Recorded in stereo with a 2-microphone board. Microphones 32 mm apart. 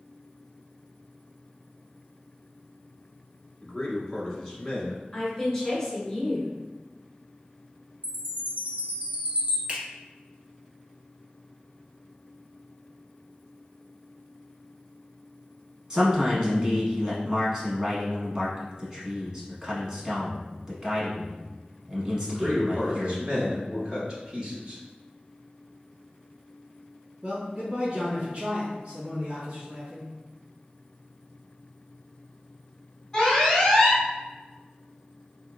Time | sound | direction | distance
3.6 | a man speaking | 5° left (ahead or behind) | 1.1 m
5.1 | a woman speaking | 15° left (ahead or behind) | 1.4 m
8.0 | a chime | 45° right (ahead or behind) | 1.7 m
9.7 | a finger snap | 35° right (ahead or behind) | 1.8 m
15.9 | a man speaking | 20° right (ahead or behind) | 1.1 m
22.3 | a man speaking | 35° right (ahead or behind) | 1.7 m
27.2 | a man speaking | 30° right (ahead or behind) | 2.0 m
33.1 | an alarm | 15° left (ahead or behind) | 1.9 m